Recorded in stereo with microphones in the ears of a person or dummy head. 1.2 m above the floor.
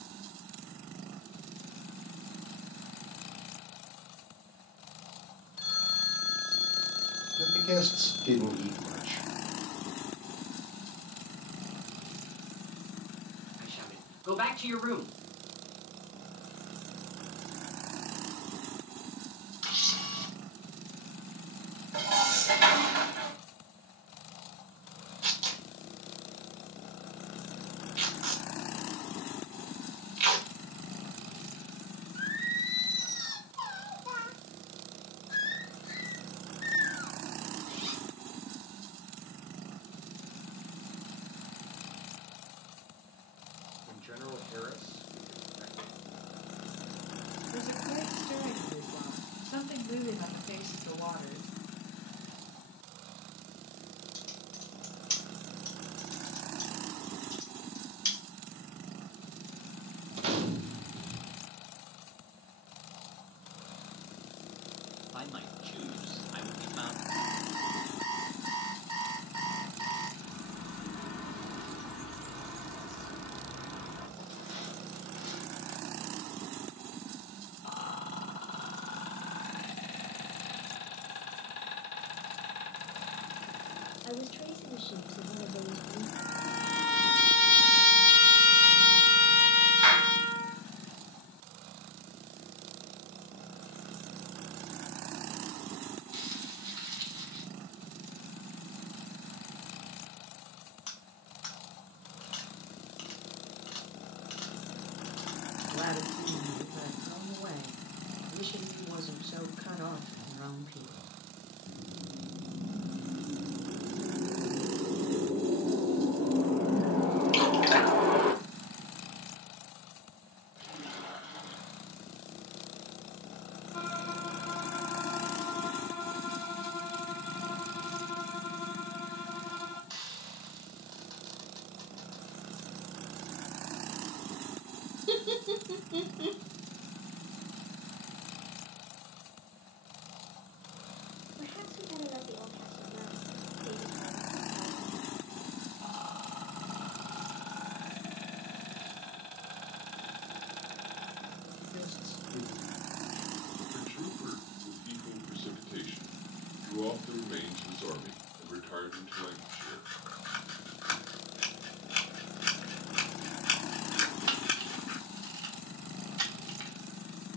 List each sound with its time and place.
5.6 s a phone ringing: 5° right (ahead or behind), 3.5 m
7.4 s a man speaking: 5° right (ahead or behind), 2.5 m
13.6 s a man speaking: 10° right (ahead or behind), 2.5 m
19.6 s a camera shutter: 30° right (ahead or behind), 1.0 m
21.9 s dishes clattering: 50° right (ahead or behind), 0.7 m
25.2 s tearing paper: 35° right (ahead or behind), 0.6 m
32.1 s singing: 20° left (ahead or behind), 1.3 m
37.7 s a zipper: 30° right (ahead or behind), 0.9 m
43.9 s a man speaking: 10° right (ahead or behind), 1.3 m
45.8 s a snare drum: 50° left (ahead or behind), 0.8 m
47.5 s a woman speaking: 50° left (ahead or behind), 1.4 m
54.1 s typing on a keyboard: 20° left (ahead or behind), 3 m
60.1 s a gunshot: 35° right (ahead or behind), 0.6 m
65.1 s a man speaking: 5° right (ahead or behind), 1.1 m
67.1 s an alarm clock: 20° right (ahead or behind), 1.0 m
70.2 s a bird: centre (ahead or behind), 3 m
74.2 s footsteps: 30° right (ahead or behind), 1.8 m; by 75.8 s 25° right (ahead or behind), 2.5 m
77.6 s a rattle: 35° left (ahead or behind), 2 m
84.0 s a woman speaking: 25° left (ahead or behind), 1.4 m
86.2 s a trumpet: 45° left (ahead or behind), 2 m
89.8 s a clap: 30° right (ahead or behind), 0.9 m
96.1 s crumpling: 25° right (ahead or behind), 2 m
100.9 s cutlery clinking: 45° left (ahead or behind), 1.1 m
105.6 s a woman speaking: 30° right (ahead or behind), 1.5 m
111.7 s a whoosh: 5° right (ahead or behind), 2 m
117.3 s dripping: 30° left (ahead or behind), 1.4 m
120.6 s a splash: 5° right (ahead or behind), 1.0 m
123.7 s a violin: 10° left (ahead or behind), 1.4 m
129.9 s frying: 20° right (ahead or behind), 0.8 m
135.1 s laughter: 25° right (ahead or behind), 0.6 m
141.4 s a woman speaking: 30° right (ahead or behind), 0.7 m
145.8 s a rattle: 5° right (ahead or behind), 2.5 m
151.4 s a man speaking: 85° left, 1.3 m
153.7 s a man speaking: centre (ahead or behind), 2.5 m
158.9 s scissors: 70° left (ahead or behind), 1.7 m
164.3 s a camera shutter: 25° right (ahead or behind), 0.7 m